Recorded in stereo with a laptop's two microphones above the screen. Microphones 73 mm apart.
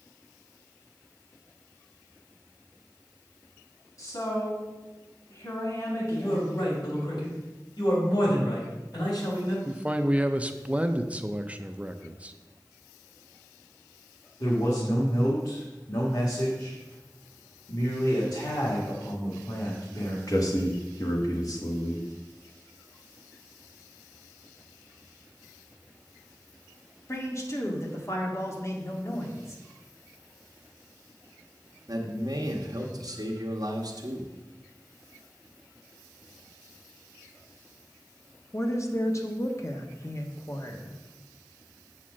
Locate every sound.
4.0 s a woman speaking: 45° left (ahead or behind), 2 m
6.2 s a man speaking: 65° left (ahead or behind), 3.5 m
9.7 s a man speaking: 20° right (ahead or behind), 0.5 m
14.4 s a man speaking: 60° left (ahead or behind), 1.4 m
20.3 s a man speaking: 55° left (ahead or behind), 1.7 m
27.1 s a man speaking: 45° left (ahead or behind), 1.8 m
31.9 s a man speaking: 60° right (ahead or behind), 1.1 m
38.5 s a woman speaking: 45° left (ahead or behind), 1.0 m